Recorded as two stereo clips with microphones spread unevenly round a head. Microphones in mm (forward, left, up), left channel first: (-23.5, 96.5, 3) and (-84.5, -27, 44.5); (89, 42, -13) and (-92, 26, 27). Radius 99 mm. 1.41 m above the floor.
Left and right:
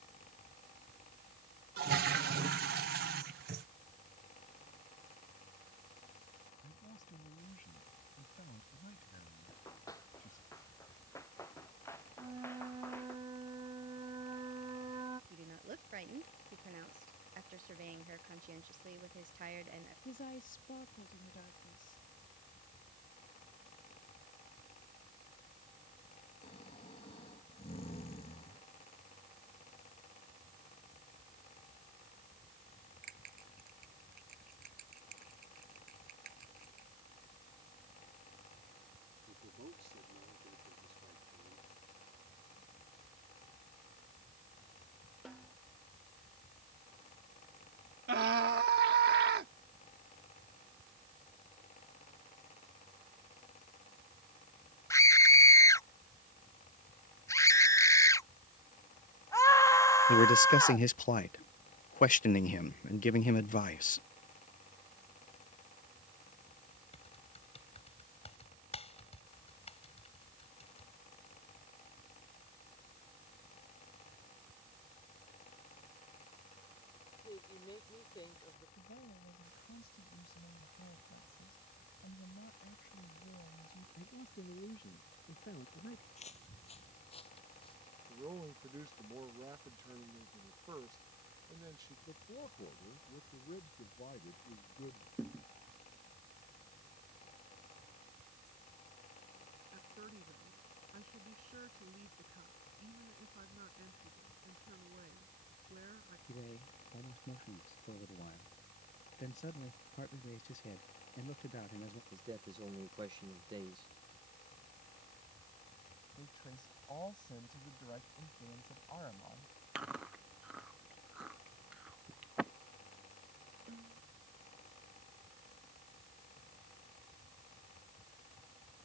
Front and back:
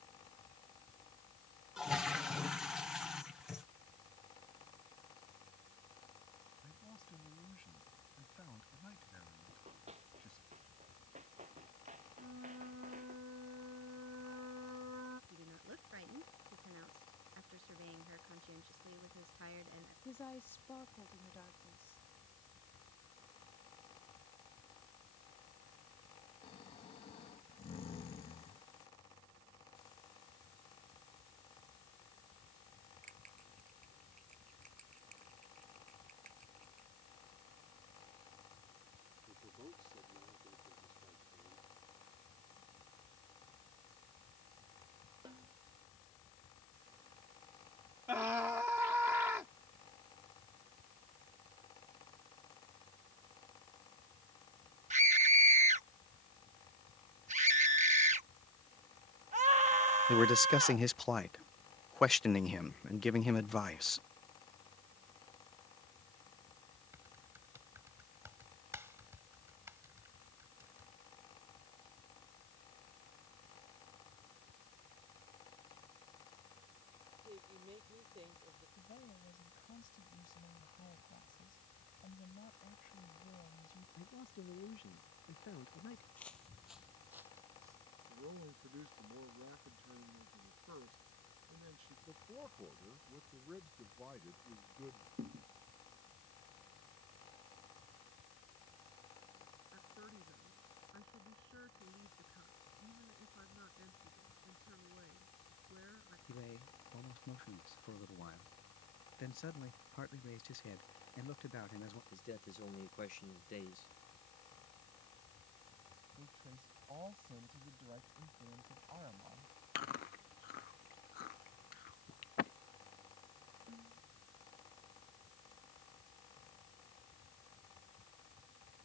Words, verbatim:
Whilst in the illusion, we found a light barrier, she said. You do not look frightened, he pronounced, after surveying her conscientiously with his tired and... His eyes sparkled in the darkness. Uncle Boat said no one could take this fight from him. Ah! They were discussing his plight, questioning him and giving him advice. You make me think of the veil was in constant use among the higher classes, and were not actually worn due to... Lost in illusion, they found a light. The rolling produced a more rapid turning over the first, and then she... The forequarter, with the ribs divided, is good. At thirty, though, I shall be sure to leave the cup, even if I've not emptied it, and turn away. Where I... He lay, almost motionless, for a little while. Then suddenly, Hartley raised his head and looked about him as well. His death is only a question of days. They traced all sin to the direct influence of Ahriman.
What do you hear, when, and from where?
1.8 s a toilet flushing: 85° right
6.6 s a man speaking: 90° left
9.5 s running footsteps: 130° left; by 13.2 s 140° left
12.2 s a flute: 170° right
15.3 s a woman speaking: 145° right
20.1 s a woman speaking: 85° left
26.4 s snoring: 40° left
33.0 s a bell: 120° right
39.3 s a man speaking: 105° right
45.2 s a snare drum: 175° right
48.1 s a scream: 95° right
54.9 s a scream: 135° left
60.1 s a man speaking: 95° left
66.9 s typing on a keyboard: 110° left
77.2 s a woman speaking: 125° left
78.8 s a woman speaking: 50° left
84.0 s a man speaking: 25° left
86.1 s footsteps: 95° left; by 88.0 s 120° left
88.1 s a man speaking: straight behind
92.1 s a man speaking: 100° left
95.2 s a thud: 170° left
99.7 s a woman speaking: 140° right
106.3 s a man speaking: 15° left
112.1 s a man speaking: 45° right
116.2 s a man speaking: 125° left
119.8 s chewing: 25° right
123.7 s a snare drum: 130° right